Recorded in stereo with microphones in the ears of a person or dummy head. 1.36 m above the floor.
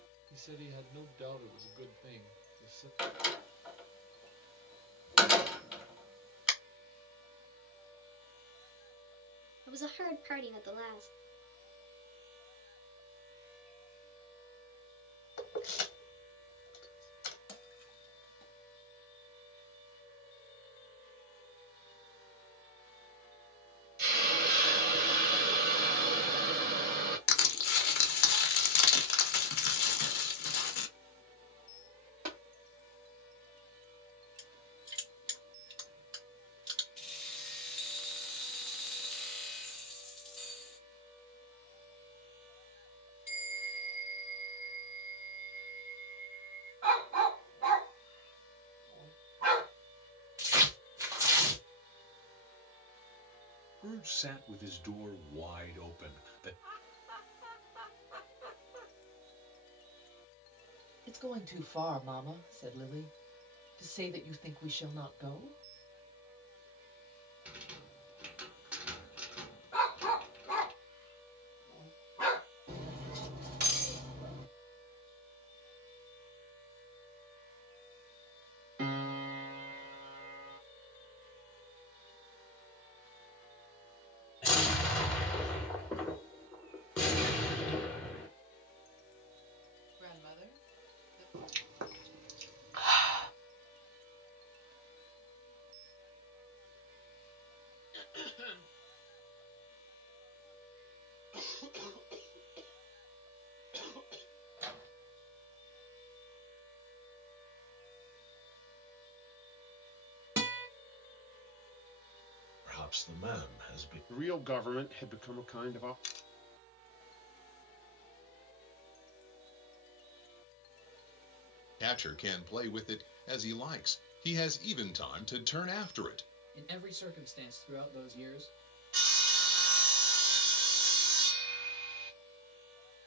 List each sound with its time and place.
0.3 s a man speaking: 65° right (ahead or behind), 1.0 m
3.0 s a door slam: 5° right (ahead or behind), 0.9 m
9.7 s a woman speaking: 60° right (ahead or behind), 0.9 m
15.4 s keys jangling: 60° left (ahead or behind), 0.8 m
17.5 s a splash: 10° left (ahead or behind), 1.2 m
24.0 s a hiss: 50° right (ahead or behind), 0.7 m
27.3 s crushing: 55° left (ahead or behind), 0.5 m
32.2 s tapping: 40° right (ahead or behind), 1.2 m
34.4 s crushing: 25° right (ahead or behind), 1.0 m
37.0 s keys jangling: 5° left (ahead or behind), 0.5 m
43.3 s a bell: 10° right (ahead or behind), 1.1 m
46.8 s a dog barking: 60° right (ahead or behind), 1.8 m
50.4 s tearing paper: 15° right (ahead or behind), 0.8 m
53.8 s a man speaking: 10° right (ahead or behind), 0.7 m
56.6 s laughter: 15° right (ahead or behind), 1.2 m
61.1 s a woman speaking: 15° right (ahead or behind), 1.3 m
67.5 s a rattle: 5° right (ahead or behind), 0.6 m
69.7 s a dog barking: 10° left (ahead or behind), 0.7 m
72.7 s cutlery clinking: 50° right (ahead or behind), 1.5 m
78.8 s a piano: 85° right, 1.3 m
84.4 s an explosion: 5° left (ahead or behind), 1.2 m
90.0 s a woman speaking: 85° right, 1.5 m
91.3 s a pop: 80° right, 0.9 m
97.9 s throat clearing: 10° left (ahead or behind), 0.6 m
101.3 s a cough: 10° right (ahead or behind), 1.2 m
104.6 s a microwave: 15° right (ahead or behind), 0.9 m
110.4 s a guitar: 15° right (ahead or behind), 0.7 m
112.7 s a man speaking: 60° right (ahead or behind), 1.4 m
114.1 s a man speaking: 10° left (ahead or behind), 0.6 m
116.0 s a camera shutter: 40° left (ahead or behind), 0.6 m
121.8 s a man speaking: 25° left (ahead or behind), 0.5 m
126.5 s a man speaking: 55° right (ahead or behind), 1.4 m
128.9 s sawing: 80° right, 1.1 m